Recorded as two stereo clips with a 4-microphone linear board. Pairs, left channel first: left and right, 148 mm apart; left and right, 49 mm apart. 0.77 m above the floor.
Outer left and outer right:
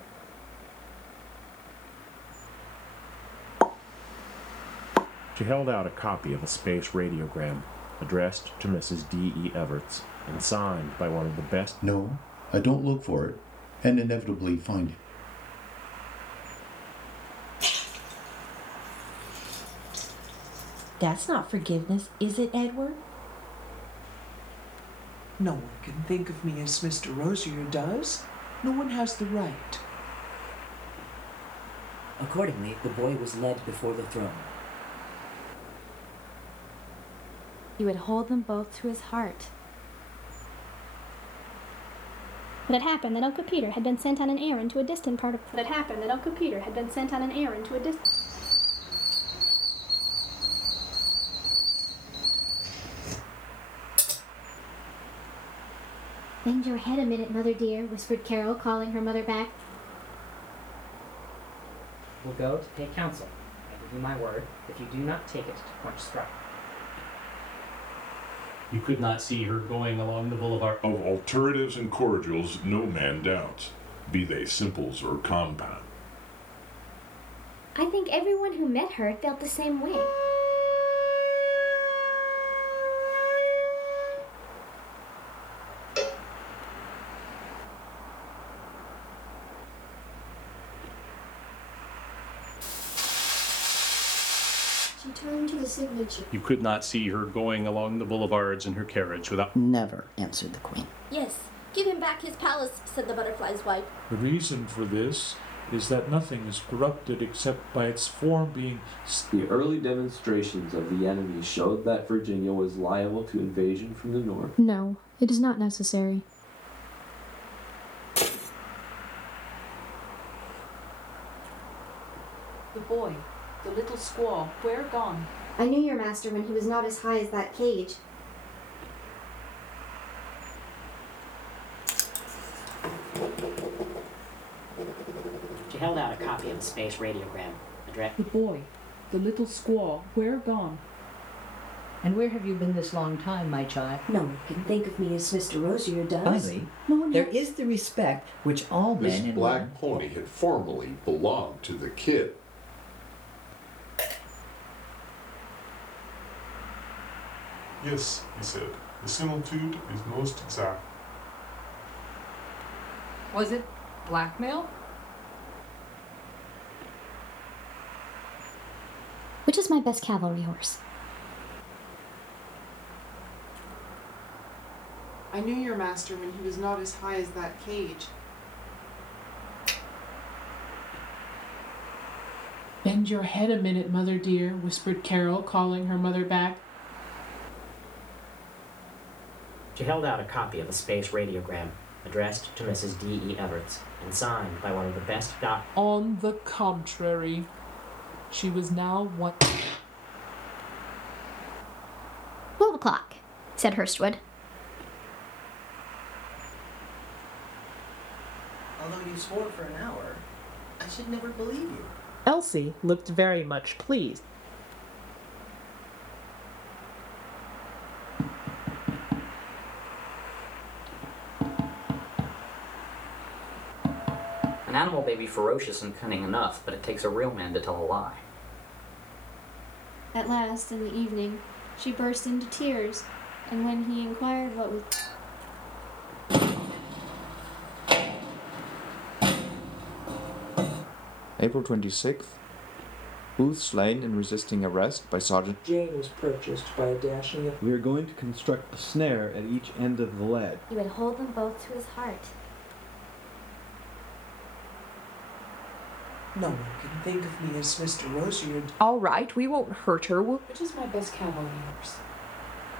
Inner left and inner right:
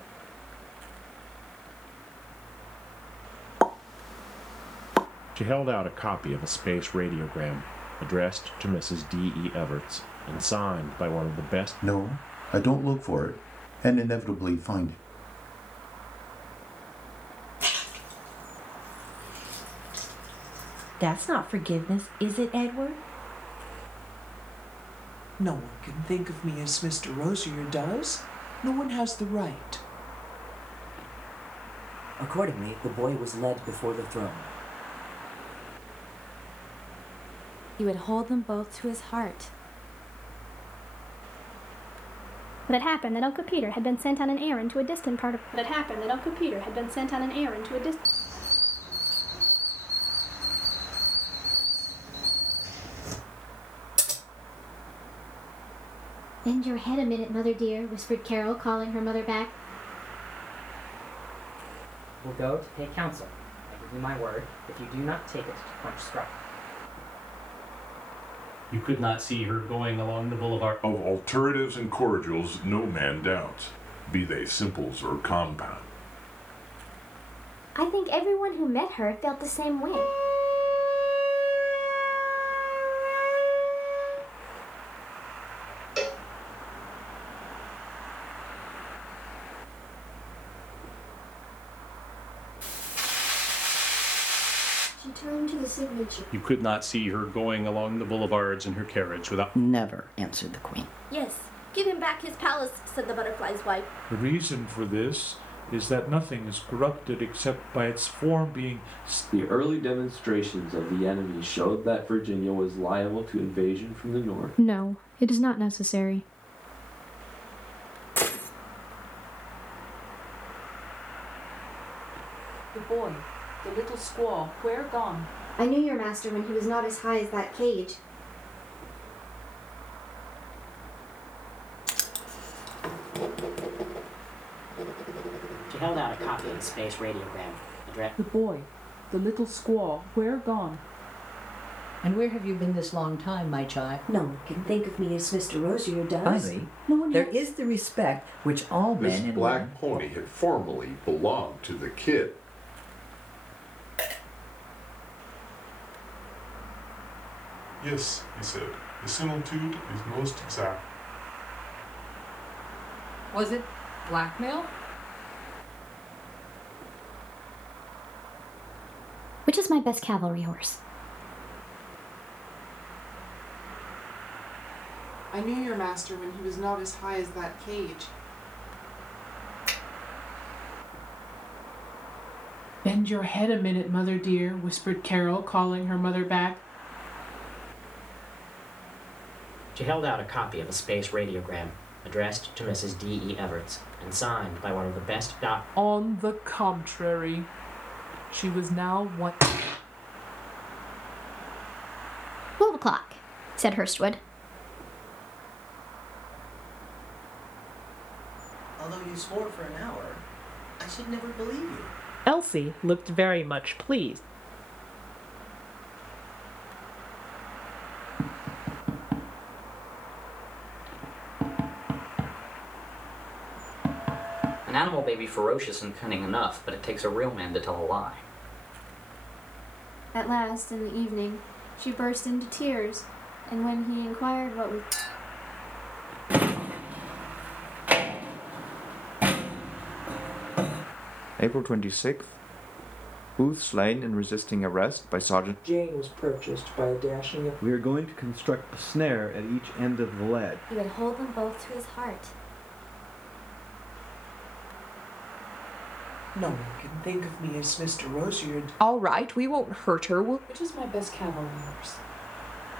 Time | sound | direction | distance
3.6 | a pop | 5° left (ahead or behind) | 0.5 m
5.4 | a man speaking | 15° right (ahead or behind) | 0.5 m
11.8 | a man speaking | 65° left (ahead or behind) | 1.1 m
17.6 | a splash | 45° right (ahead or behind) | 2 m
21.0 | a woman speaking | 30° right (ahead or behind) | 1.1 m
25.4 | a woman speaking | 5° left (ahead or behind) | 1.6 m
32.2 | a man speaking | 65° right (ahead or behind) | 1.4 m
37.8 | a woman speaking | 5° left (ahead or behind) | 0.7 m
42.7 | a woman speaking | 35° left (ahead or behind) | 0.6 m
45.5 | a woman speaking | 10° right (ahead or behind) | 1.8 m
48.0 | a squeak | 75° right (ahead or behind) | 2.0 m
54.0 | scissors | 10° right (ahead or behind) | 3 m
56.5 | a woman speaking | 15° right (ahead or behind) | 1.0 m
62.2 | a man speaking | 75° right (ahead or behind) | 1.8 m
68.7 | a man speaking | 30° right (ahead or behind) | 3 m
70.8 | a man speaking | 50° left (ahead or behind) | 1.5 m
77.8 | a woman speaking | 65° left (ahead or behind) | 0.9 m
79.9 | a flute | 45° right (ahead or behind) | 5 m
86.0 | a cowbell | 5° right (ahead or behind) | 2.5 m
92.6 | keys jangling | 35° right (ahead or behind) | 3 m
95.0 | a woman speaking | 30° left (ahead or behind) | 4 m
96.3 | a man speaking | centre (ahead or behind) | 0.7 m
99.5 | a man speaking | 25° left (ahead or behind) | 0.7 m
101.1 | a woman speaking | 30° left (ahead or behind) | 1.1 m
104.1 | a man speaking | 30° right (ahead or behind) | 1.2 m
109.3 | a man speaking | 20° right (ahead or behind) | 2 m
114.6 | a woman speaking | 25° left (ahead or behind) | 0.5 m
118.2 | a gunshot | 45° left (ahead or behind) | 0.7 m
122.7 | a woman speaking | 5° right (ahead or behind) | 3.5 m
125.6 | a woman speaking | 20° left (ahead or behind) | 2 m
131.9 | writing | 15° left (ahead or behind) | 1.1 m
135.7 | a man speaking | 5° left (ahead or behind) | 5 m
138.2 | a woman speaking | 65° right (ahead or behind) | 0.8 m
142.0 | a man speaking | 10° left (ahead or behind) | 1.1 m
144.1 | a woman speaking | 25° right (ahead or behind) | 1.5 m
146.2 | a man speaking | 45° right (ahead or behind) | 1.3 m
149.0 | a man speaking | 35° left (ahead or behind) | 1.8 m
154.0 | a dropped coin | 25° right (ahead or behind) | 2.5 m
157.8 | a man speaking | 20° right (ahead or behind) | 4.5 m
163.3 | a man speaking | 5° right (ahead or behind) | 2.5 m
169.5 | a woman speaking | 30° right (ahead or behind) | 0.8 m
175.3 | a woman speaking | centre (ahead or behind) | 5 m
179.7 | a finger snap | 60° right (ahead or behind) | 2.5 m
182.8 | a woman speaking | 35° left (ahead or behind) | 1.0 m
189.8 | a man speaking | 15° right (ahead or behind) | 2.5 m
195.8 | a woman speaking | 35° right (ahead or behind) | 0.8 m
199.4 | a gunshot | 55° right (ahead or behind) | 1.5 m
202.6 | a woman speaking | centre (ahead or behind) | 0.6 m
208.8 | a man speaking | 10° left (ahead or behind) | 3.5 m
212.3 | a woman speaking | 25° right (ahead or behind) | 0.6 m
218.2 | tapping | 30° right (ahead or behind) | 0.6 m
224.7 | a man speaking | 15° right (ahead or behind) | 2.5 m
230.1 | a woman speaking | 45° left (ahead or behind) | 1.2 m
234.9 | a clink | 5° right (ahead or behind) | 4 m
236.3 | a drawer | 30° right (ahead or behind) | 0.7 m
241.4 | a man speaking | 35° left (ahead or behind) | 0.5 m
245.6 | a woman speaking | 35° right (ahead or behind) | 4 m
247.6 | a man speaking | 35° right (ahead or behind) | 0.7 m
250.7 | a woman speaking | 5° left (ahead or behind) | 1.6 m
256.4 | a woman speaking | 35° right (ahead or behind) | 2.5 m
258.8 | a woman speaking | 10° right (ahead or behind) | 0.6 m
260.5 | a woman speaking | 5° left (ahead or behind) | 4.5 m